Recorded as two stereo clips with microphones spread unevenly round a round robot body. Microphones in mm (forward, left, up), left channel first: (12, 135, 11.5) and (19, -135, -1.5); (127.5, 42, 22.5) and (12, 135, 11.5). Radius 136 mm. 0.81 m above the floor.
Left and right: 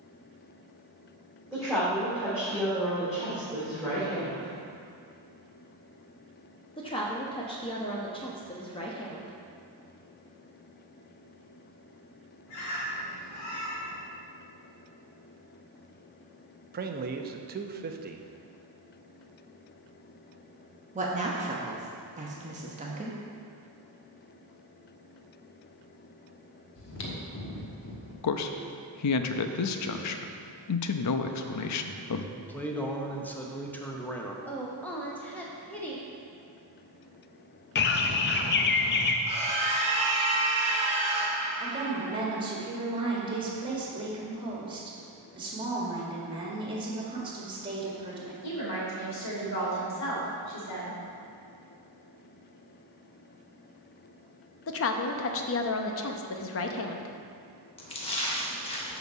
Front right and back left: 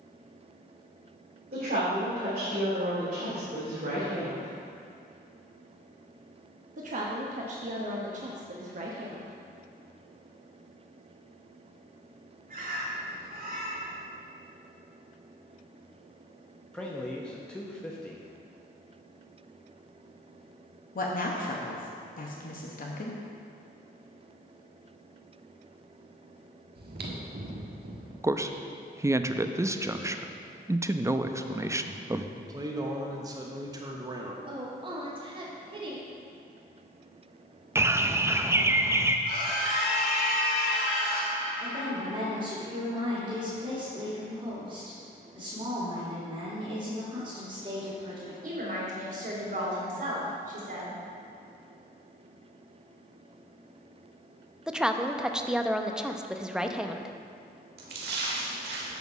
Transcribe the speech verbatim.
The traveler touched the other on the chest with his right hand. The traveler touched the other on the chest with his right hand. Train leaves at two fifty. What now, Freckles? Asked Missus Duncan. Of course, he entered at this juncture into no explanation of... Played on and suddenly turned around. Oh, Aunt, have pity. I don't know whether to be resigned displacedly composed. A small-minded man is in a constant state of perturbation. He reminds me of Sir Gerald himself, she said. The traveler touched the other on the chest with his right hand.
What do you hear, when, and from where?
1.5 s a woman speaking: straight behind, 3 m
6.8 s a woman speaking: 165° left, 0.8 m
12.5 s a bird: 120° left, 1.9 m
16.7 s a man speaking: 125° right, 0.6 m
20.9 s a woman speaking: 30° right, 0.9 m
26.8 s chewing: 140° left, 1.2 m
28.2 s a man speaking: 70° left, 0.6 m
32.4 s a man speaking: 175° left, 0.7 m
34.5 s a woman speaking: straight behind, 1.1 m
37.8 s a bird: 90° left, 0.6 m
39.3 s a scream: 20° right, 3 m
41.6 s a woman speaking: 160° right, 1.8 m
48.4 s a woman speaking: 125° left, 3 m
54.7 s a woman speaking: 60° left, 0.7 m
57.8 s a splash: 160° left, 0.9 m